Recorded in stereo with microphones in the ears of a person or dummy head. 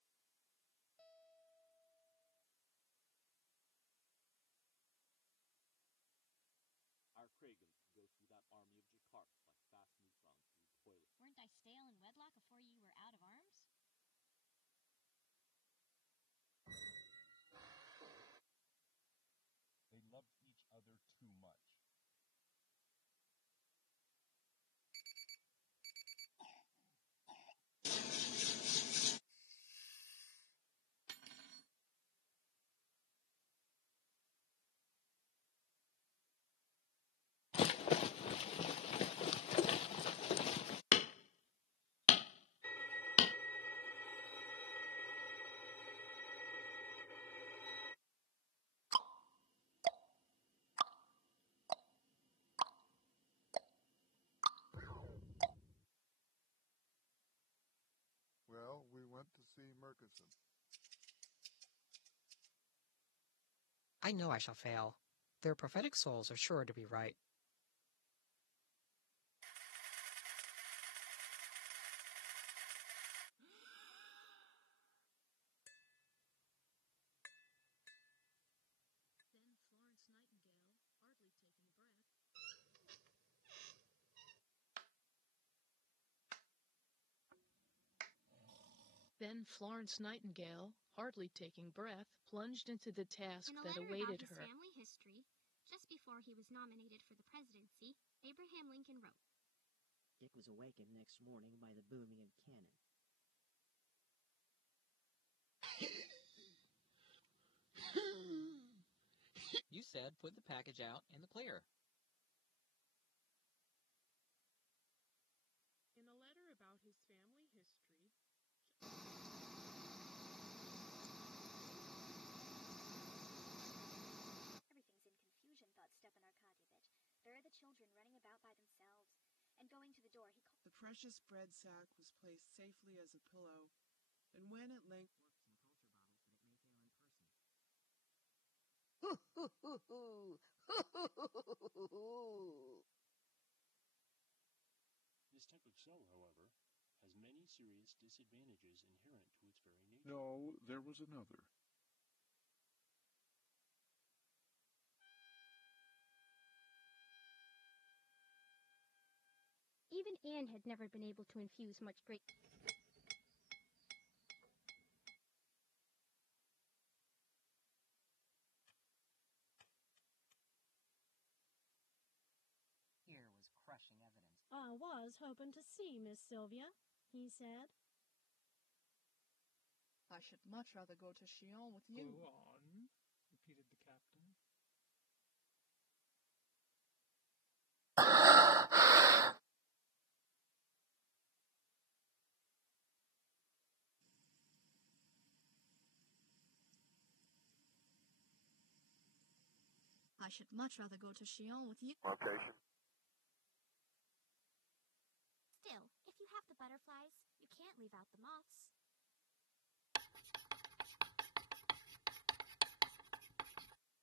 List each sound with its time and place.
1.0 s a guitar: 5° left (ahead or behind)
7.2 s a man speaking: 40° left (ahead or behind)
11.2 s a woman speaking: 35° left (ahead or behind)
16.7 s a squeak: 25° right (ahead or behind)
19.9 s a man speaking: 25° left (ahead or behind)
24.9 s an alarm: 85° right
26.4 s a cough: 40° left (ahead or behind)
27.9 s scissors: 40° left (ahead or behind)
29.3 s a hiss: 15° left (ahead or behind)
31.1 s cutlery clinking: 70° right (ahead or behind)
37.5 s a rattle: 35° left (ahead or behind)
40.9 s hammering: 40° left (ahead or behind)
42.6 s a violin: 10° left (ahead or behind)
48.9 s ticking: 35° right (ahead or behind)
54.7 s an explosion: 20° right (ahead or behind)
58.5 s a man speaking: 10° left (ahead or behind)
60.2 s scissors: 65° right (ahead or behind)
64.0 s a man speaking: 75° left (ahead or behind)
69.4 s a camera shutter: 50° right (ahead or behind)
73.4 s breathing: 70° right (ahead or behind)
75.7 s tapping: 10° left (ahead or behind)
79.3 s a woman speaking: 80° left
82.3 s a squeak: 55° right (ahead or behind)
84.8 s a clap: 50° right (ahead or behind)
87.3 s snoring: 60° right (ahead or behind)
89.2 s a woman speaking: centre (ahead or behind)
93.5 s a woman speaking: 60° right (ahead or behind)
100.2 s a man speaking: 75° right (ahead or behind)
105.6 s a gasp: 30° right (ahead or behind)
109.7 s a man speaking: 25° left (ahead or behind)
116.0 s a woman speaking: 5° right (ahead or behind)
118.8 s frying: centre (ahead or behind)
124.7 s a woman speaking: 5° left (ahead or behind)
130.7 s a woman speaking: 80° right
135.2 s a man speaking: 75° right (ahead or behind)
139.0 s laughter: 10° left (ahead or behind)
145.3 s a man speaking: 40° right (ahead or behind)
150.0 s a man speaking: 10° left (ahead or behind)
155.0 s a trumpet: 45° left (ahead or behind)
159.9 s a woman speaking: 5° left (ahead or behind)
162.3 s a clink: 45° right (ahead or behind)
168.7 s typing on a keyboard: 45° left (ahead or behind)
173.1 s a man speaking: 20° right (ahead or behind)
174.5 s a woman speaking: 30° left (ahead or behind)
180.1 s a woman speaking: 15° left (ahead or behind)
181.9 s a woman speaking: 40° left (ahead or behind)
188.0 s breathing: 20° right (ahead or behind)
194.0 s frying: 80° right
200.2 s a woman speaking: 85° right
202.0 s a man speaking: 20° right (ahead or behind)
205.5 s a woman speaking: 75° right (ahead or behind)
209.9 s writing: 25° right (ahead or behind)